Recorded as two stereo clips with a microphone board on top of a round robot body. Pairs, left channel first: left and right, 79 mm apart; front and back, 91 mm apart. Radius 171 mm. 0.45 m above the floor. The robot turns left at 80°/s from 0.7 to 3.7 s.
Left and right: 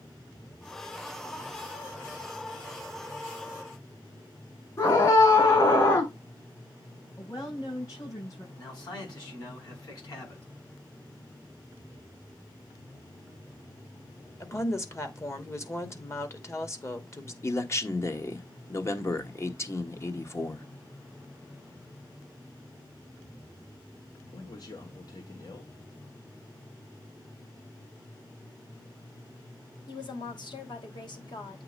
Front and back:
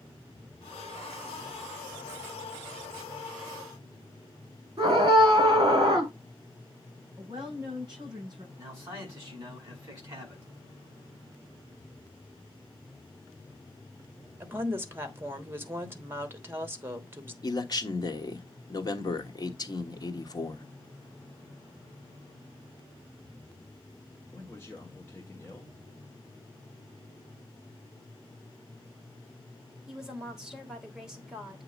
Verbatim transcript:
A well-known children's book. Now scientists, you know, have fixed habits. Upon this platform, he was going to mount a telescope to... Election Day, November eighteen eighty-four. When was your uncle taken ill? He was a monster by the grace of God.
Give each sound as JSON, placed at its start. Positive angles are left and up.
{"t": 4.8, "sound": "a scream", "azimuth_deg": 135, "distance_m": 4.0}
{"t": 7.2, "sound": "a woman speaking", "azimuth_deg": 140, "distance_m": 6.5}
{"t": 8.6, "sound": "a man speaking", "azimuth_deg": 125, "distance_m": 7.0}
{"t": 14.4, "sound": "a woman speaking", "azimuth_deg": 125, "distance_m": 1.7}
{"t": 17.4, "sound": "a man speaking", "azimuth_deg": 40, "distance_m": 1.3}
{"t": 24.3, "sound": "a man speaking", "azimuth_deg": 65, "distance_m": 1.6}
{"t": 29.9, "sound": "a woman speaking", "azimuth_deg": 95, "distance_m": 2.5}